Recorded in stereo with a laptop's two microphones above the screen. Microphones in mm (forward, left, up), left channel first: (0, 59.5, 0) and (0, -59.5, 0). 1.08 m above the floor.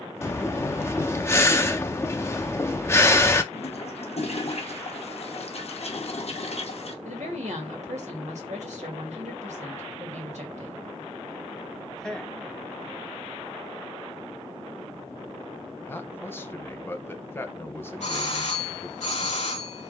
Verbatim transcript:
For the very young, a person must register one hundred percent or be rejected. Okay. Not questioning, but the fact that was engaging.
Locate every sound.
0.2 s breathing: 20° left (ahead or behind), 0.5 m
3.5 s a toilet flushing: 60° left (ahead or behind), 0.9 m
7.0 s a woman speaking: 75° right (ahead or behind), 1.6 m
12.0 s a man speaking: 5° left (ahead or behind), 1.0 m
15.9 s a man speaking: 20° left (ahead or behind), 0.6 m
18.0 s a doorbell: 60° left (ahead or behind), 3 m